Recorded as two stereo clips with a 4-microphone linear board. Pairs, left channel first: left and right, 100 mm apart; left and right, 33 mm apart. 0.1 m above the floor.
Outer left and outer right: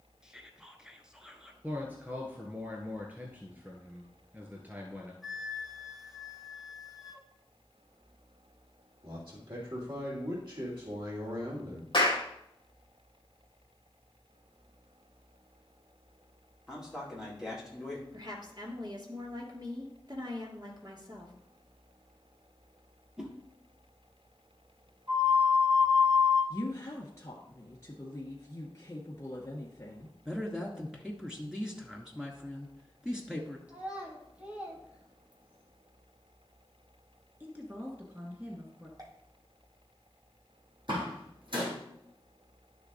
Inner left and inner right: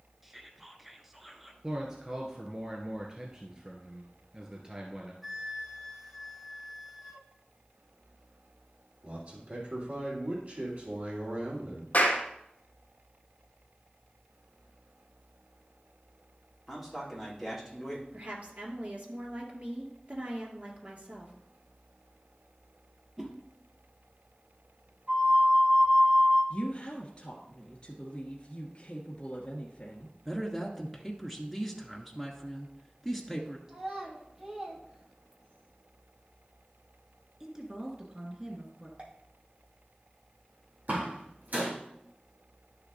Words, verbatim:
Lawrence called for more and more attentions from him as the time went on. Lots of petrified wood chips lying around and... I'm stuck and I dashed into it. Perhaps Emily is more like me than I am like myself. You have taught me to believe you capable of anything. Better that than papers in these times, my friend. These papers... It devolved upon him, of course.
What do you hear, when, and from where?
0.2 s whispering: 10° right (ahead or behind), 1.1 m
1.6 s a man speaking: 20° right (ahead or behind), 1.4 m
5.2 s a flute: centre (ahead or behind), 1.0 m
9.0 s a man speaking: 50° right (ahead or behind), 3.5 m
11.9 s a clap: 55° left (ahead or behind), 2.5 m
16.7 s a man speaking: 5° right (ahead or behind), 4.5 m
18.1 s a woman speaking: 50° right (ahead or behind), 2.5 m
23.2 s a whoosh: 5° right (ahead or behind), 2 m
25.1 s a flute: 40° right (ahead or behind), 5 m
26.5 s a woman speaking: 30° left (ahead or behind), 1.5 m
30.2 s a woman speaking: 5° right (ahead or behind), 1.1 m
33.7 s a child speaking: 15° right (ahead or behind), 3 m
37.4 s a woman speaking: 20° right (ahead or behind), 1.5 m
39.0 s a pop: 40° right (ahead or behind), 1.8 m
40.9 s a door slam: 55° right (ahead or behind), 3.5 m